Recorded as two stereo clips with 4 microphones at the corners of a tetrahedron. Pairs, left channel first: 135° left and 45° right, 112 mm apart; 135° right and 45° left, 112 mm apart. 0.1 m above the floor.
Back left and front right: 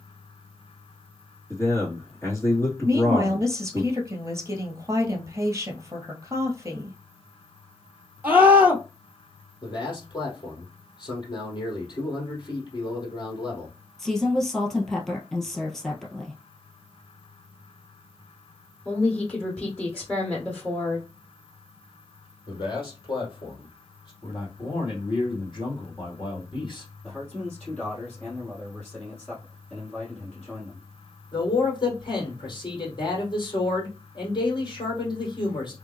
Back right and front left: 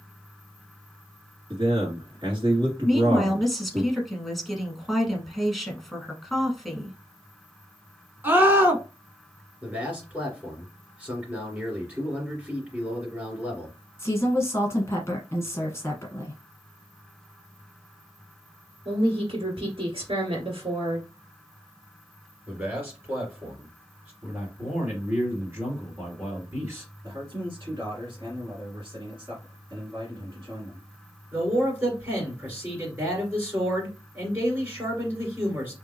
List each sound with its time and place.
1.5 s a man speaking: 75° left, 1.7 m
2.8 s a woman speaking: 45° right, 1.1 m
8.2 s a scream: 5° left, 1.1 m
9.6 s a man speaking: 120° left, 2.5 m
14.0 s a woman speaking: 140° right, 1.5 m
18.9 s a woman speaking: 55° left, 2 m
22.5 s a man speaking: 115° left, 2.5 m
24.2 s a man speaking: 110° left, 2.5 m
27.0 s a man speaking: 55° left, 2 m
31.3 s a man speaking: 115° left, 2.5 m